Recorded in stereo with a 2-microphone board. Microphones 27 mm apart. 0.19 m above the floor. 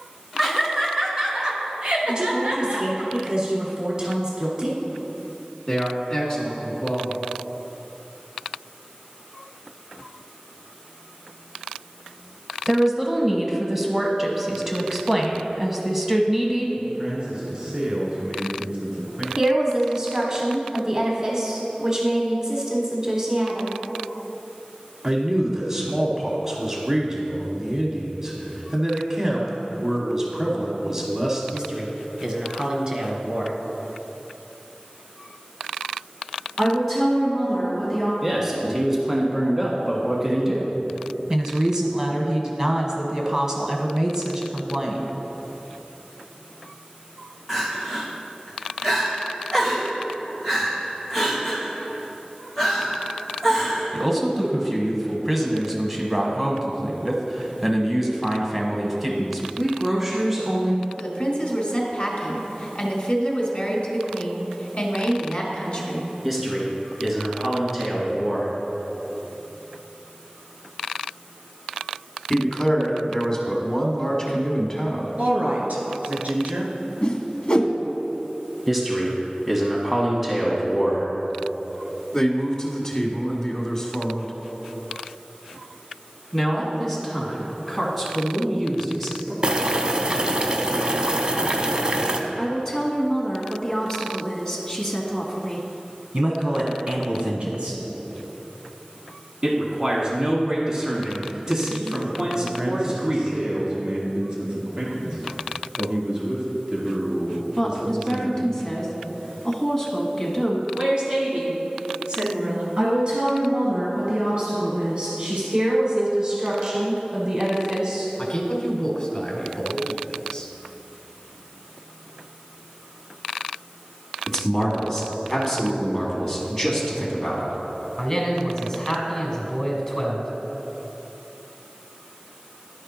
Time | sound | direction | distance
0.4 | laughter | 10° right (ahead or behind) | 1.7 m
2.1 | a woman speaking | 30° right (ahead or behind) | 1.1 m
5.7 | a man speaking | 25° left (ahead or behind) | 1.8 m
12.7 | a woman speaking | 10° right (ahead or behind) | 1.0 m
16.8 | a man speaking | 35° right (ahead or behind) | 1.5 m
19.4 | a woman speaking | 20° right (ahead or behind) | 1.0 m
25.0 | a man speaking | 15° right (ahead or behind) | 1.0 m
31.5 | a man speaking | 30° right (ahead or behind) | 1.5 m
36.6 | a woman speaking | 5° right (ahead or behind) | 1.8 m
38.2 | a man speaking | 10° right (ahead or behind) | 1.5 m
41.3 | a woman speaking | 20° right (ahead or behind) | 1.1 m
47.5 | crying | 10° right (ahead or behind) | 2.5 m
53.9 | a man speaking | 5° right (ahead or behind) | 1.0 m
59.6 | a woman speaking | 10° right (ahead or behind) | 1.5 m
61.0 | a woman speaking | 45° left (ahead or behind) | 1.5 m
66.2 | a man speaking | 5° right (ahead or behind) | 2.5 m
72.3 | a man speaking | 25° left (ahead or behind) | 1.2 m
75.2 | a woman speaking | 65° right (ahead or behind) | 2.5 m
77.0 | a whoosh | 40° left (ahead or behind) | 0.7 m
78.7 | a man speaking | 5° right (ahead or behind) | 1.1 m
82.1 | a man speaking | 25° left (ahead or behind) | 1.3 m
86.3 | a man speaking | 5° left (ahead or behind) | 2.0 m
89.4 | boiling | 40° right (ahead or behind) | 0.5 m
92.4 | a woman speaking | 20° left (ahead or behind) | 1.4 m
96.1 | a man speaking | 45° right (ahead or behind) | 1.9 m
99.4 | a man speaking | 25° right (ahead or behind) | 1.5 m
102.3 | a man speaking | 30° right (ahead or behind) | 3 m
107.5 | a woman speaking | 15° left (ahead or behind) | 1.3 m
110.8 | a woman speaking | 40° right (ahead or behind) | 2 m
112.8 | a woman speaking | 40° right (ahead or behind) | 1.8 m
115.5 | a woman speaking | 30° right (ahead or behind) | 1.2 m
118.2 | a man speaking | 30° left (ahead or behind) | 1.4 m
124.3 | a man speaking | 15° left (ahead or behind) | 1.8 m
128.0 | a man speaking | 20° left (ahead or behind) | 1.8 m